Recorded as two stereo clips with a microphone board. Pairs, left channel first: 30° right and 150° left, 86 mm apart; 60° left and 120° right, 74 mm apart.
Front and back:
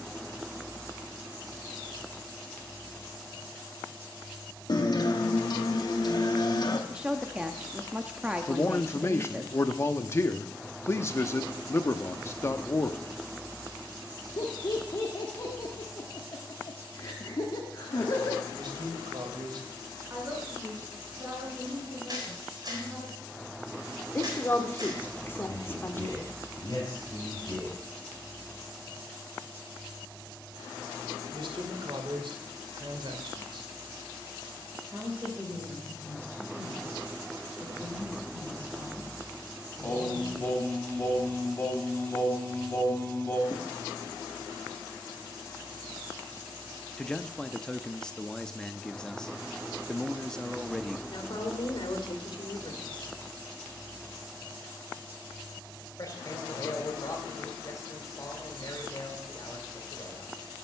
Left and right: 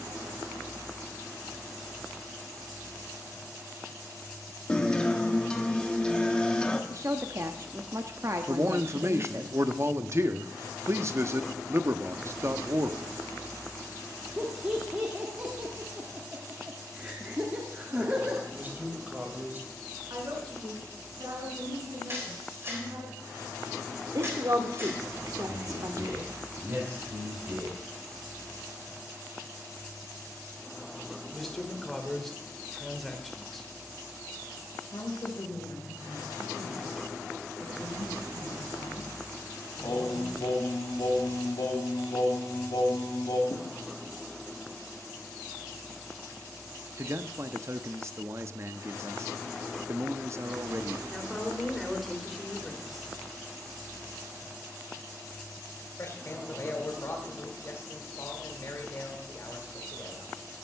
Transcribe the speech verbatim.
Show the cast with much pride. For more information or to volunteer, please visit LibriVox dot org. This Rob Fitz song is funny. Yes, he did. Mister McCarver's transactions. How's the video Om bom bom bom bom bom bom. To judge by the tokens the wise man gives us, the mourners are all ready. Now follow me and I will take you to your rooms. Fresh cans of ale were brought to Jasmine's Spa in Maryvale, and the hour slipped away.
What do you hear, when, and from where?
4.7 s a guitar: 15° right, 1.0 m
6.9 s a woman speaking: 135° right, 0.7 m
8.5 s a man speaking: 80° right, 0.7 m
14.4 s laughter: 60° right, 1.6 m
18.5 s a man speaking: 175° left, 2.5 m
20.1 s a woman speaking: 150° right, 5.5 m
22.1 s a camera shutter: 175° right, 4 m
24.1 s a woman speaking: 90° right, 1.4 m
25.5 s a man speaking: 75° right, 4 m
31.3 s a man speaking: 145° left, 2 m
34.9 s a woman speaking: 90° left, 3 m
39.8 s singing: 40° left, 2.5 m
43.5 s a thud: 45° left, 2.5 m
47.0 s a man speaking: 105° right, 0.6 m
51.1 s a woman speaking: 30° right, 2 m
56.0 s a man speaking: 15° left, 2.5 m